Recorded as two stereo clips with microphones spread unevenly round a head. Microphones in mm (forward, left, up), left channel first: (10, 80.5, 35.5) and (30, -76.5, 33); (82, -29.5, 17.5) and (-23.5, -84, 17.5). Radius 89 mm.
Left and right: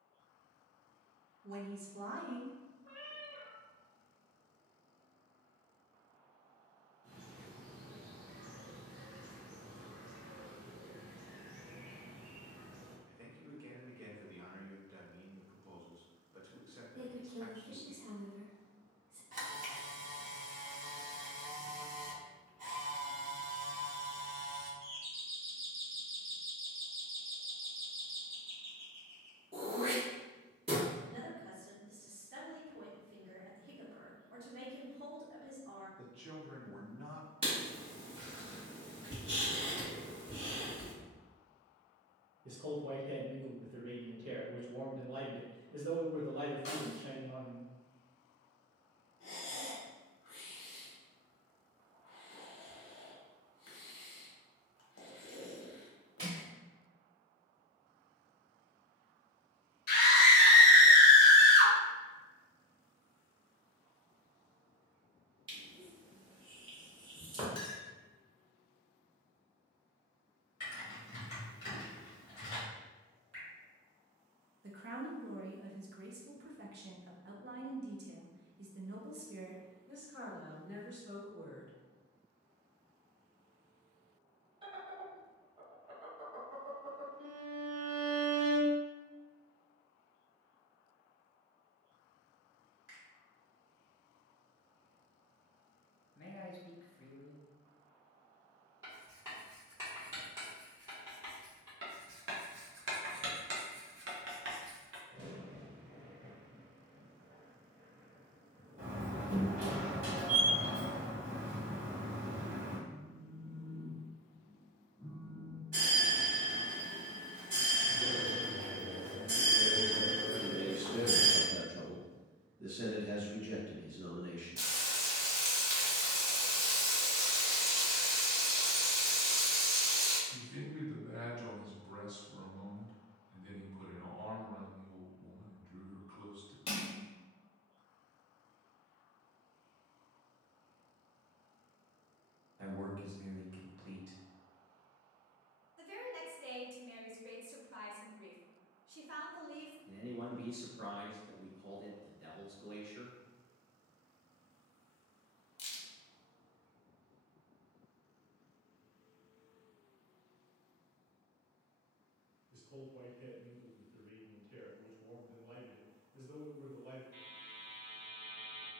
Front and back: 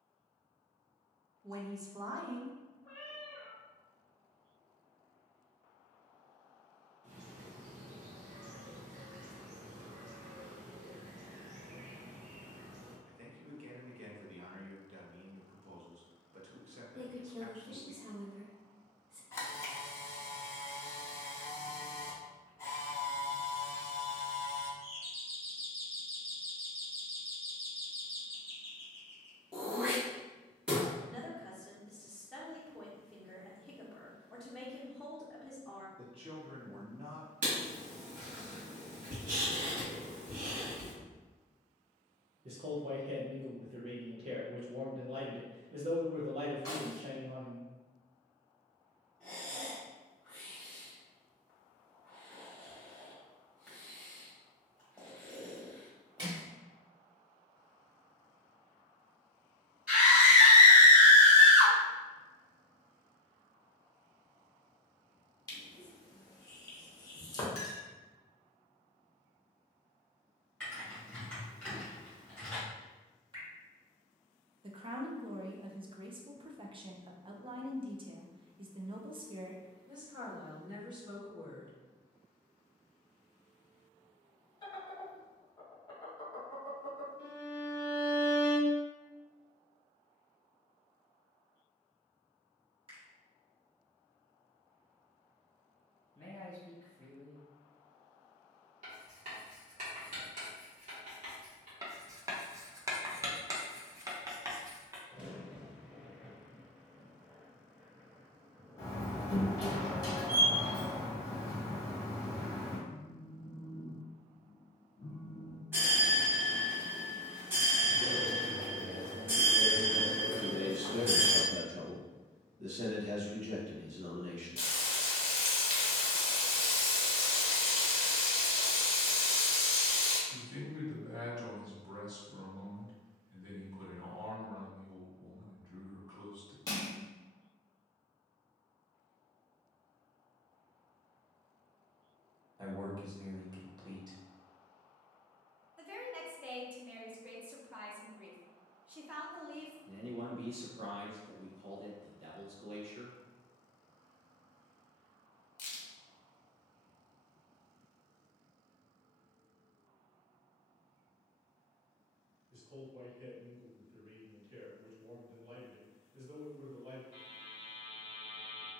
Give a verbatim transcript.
When he's flying, thank you again and again for the honor you have done me in your proposals, but to accept them. They could kill the fishes, however. To make him hold up his arm. The children were not. His cold white head mingled with the radiant hair, which warmed and lighted it, as though it were the light of freedom shining on him. The crown and glory of his graceful perfection of outline and detail is the noble spirit. Miss Carlyle never spoke a word. May I speak freely? The Senate has rejected his nomination. He fingered the badge on his breast for a moment, and then he put an arm around the old woman and drew her close to him. My work is nearly complete. The very next day, to Mary's great surprise and grief, she found the leaf. Can anyone be surprised that we called it the Devil's Glacier? His cold white head mingled with the radiant hair, which warmed and lighted it, as though it were the light.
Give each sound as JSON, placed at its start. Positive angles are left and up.
{"t": 1.4, "sound": "a woman speaking", "azimuth_deg": -95, "distance_m": 0.7}
{"t": 2.8, "sound": "a cat meowing", "azimuth_deg": 95, "distance_m": 0.9}
{"t": 7.0, "sound": "a bird", "azimuth_deg": -130, "distance_m": 0.6}
{"t": 13.1, "sound": "a man speaking", "azimuth_deg": -150, "distance_m": 0.8}
{"t": 16.9, "sound": "a woman speaking", "azimuth_deg": -95, "distance_m": 0.8}
{"t": 19.3, "sound": "a camera shutter", "azimuth_deg": -40, "distance_m": 0.9}
{"t": 24.8, "sound": "a doorbell", "azimuth_deg": -95, "distance_m": 0.9}
{"t": 29.5, "sound": "throat clearing", "azimuth_deg": -80, "distance_m": 1.0}
{"t": 31.0, "sound": "a woman speaking", "azimuth_deg": -65, "distance_m": 1.0}
{"t": 36.0, "sound": "a man speaking", "azimuth_deg": -110, "distance_m": 1.7}
{"t": 37.4, "sound": "writing", "azimuth_deg": -140, "distance_m": 1.5}
{"t": 42.5, "sound": "a man speaking", "azimuth_deg": -120, "distance_m": 0.6}
{"t": 46.6, "sound": "a snare drum", "azimuth_deg": 80, "distance_m": 1.2}
{"t": 49.2, "sound": "breathing", "azimuth_deg": 115, "distance_m": 0.9}
{"t": 56.2, "sound": "crushing", "azimuth_deg": -115, "distance_m": 1.8}
{"t": 59.9, "sound": "a scream", "azimuth_deg": 125, "distance_m": 0.7}
{"t": 65.5, "sound": "crushing", "azimuth_deg": -25, "distance_m": 0.9}
{"t": 67.5, "sound": "a clink", "azimuth_deg": 40, "distance_m": 0.6}
{"t": 70.6, "sound": "typing on a keyboard", "azimuth_deg": 95, "distance_m": 1.2}
{"t": 73.3, "sound": "dripping", "azimuth_deg": -105, "distance_m": 1.9}
{"t": 74.6, "sound": "a woman speaking", "azimuth_deg": -110, "distance_m": 0.5}
{"t": 79.9, "sound": "a woman speaking", "azimuth_deg": -100, "distance_m": 1.3}
{"t": 84.6, "sound": "laughter", "azimuth_deg": -25, "distance_m": 1.1}
{"t": 87.2, "sound": "a violin", "azimuth_deg": -90, "distance_m": 1.5}
{"t": 92.9, "sound": "a finger snap", "azimuth_deg": -110, "distance_m": 1.4}
{"t": 96.2, "sound": "a man speaking", "azimuth_deg": 90, "distance_m": 0.9}
{"t": 98.8, "sound": "writing", "azimuth_deg": -155, "distance_m": 1.3}
{"t": 101.8, "sound": "writing", "azimuth_deg": -90, "distance_m": 0.6}
{"t": 105.1, "sound": "a crack", "azimuth_deg": -70, "distance_m": 1.1}
{"t": 108.8, "sound": "a door slam", "azimuth_deg": -30, "distance_m": 1.3}
{"t": 112.9, "sound": "a phone buzzing", "azimuth_deg": 25, "distance_m": 0.6}
{"t": 115.7, "sound": "a bell", "azimuth_deg": -90, "distance_m": 1.5}
{"t": 120.4, "sound": "a man speaking", "azimuth_deg": -130, "distance_m": 0.9}
{"t": 124.6, "sound": "frying", "azimuth_deg": -10, "distance_m": 0.9}
{"t": 130.3, "sound": "a man speaking", "azimuth_deg": -100, "distance_m": 1.6}
{"t": 136.7, "sound": "crushing", "azimuth_deg": 70, "distance_m": 0.8}
{"t": 142.6, "sound": "a man speaking", "azimuth_deg": -95, "distance_m": 1.2}
{"t": 145.8, "sound": "a woman speaking", "azimuth_deg": -75, "distance_m": 0.9}
{"t": 149.9, "sound": "a man speaking", "azimuth_deg": -120, "distance_m": 0.8}
{"t": 155.6, "sound": "a crack", "azimuth_deg": 45, "distance_m": 0.7}
{"t": 162.5, "sound": "a man speaking", "azimuth_deg": -120, "distance_m": 1.6}
{"t": 167.1, "sound": "a buzzer", "azimuth_deg": -100, "distance_m": 1.1}